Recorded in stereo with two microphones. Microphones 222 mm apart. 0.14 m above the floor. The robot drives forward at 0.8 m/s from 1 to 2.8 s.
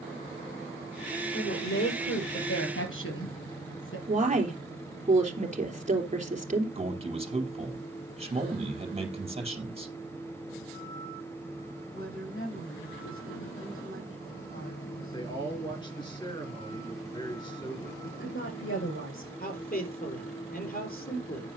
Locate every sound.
1.3 s a woman speaking: 65° left (ahead or behind), 3.5 m
4.1 s a woman speaking: 35° right (ahead or behind), 3 m
6.8 s a man speaking: 25° right (ahead or behind), 4 m
11.9 s a woman speaking: 70° left (ahead or behind), 6.5 m
15.1 s a man speaking: 20° left (ahead or behind), 2.5 m
18.0 s a woman speaking: 65° left (ahead or behind), 7 m
19.4 s a man speaking: 40° left (ahead or behind), 3.5 m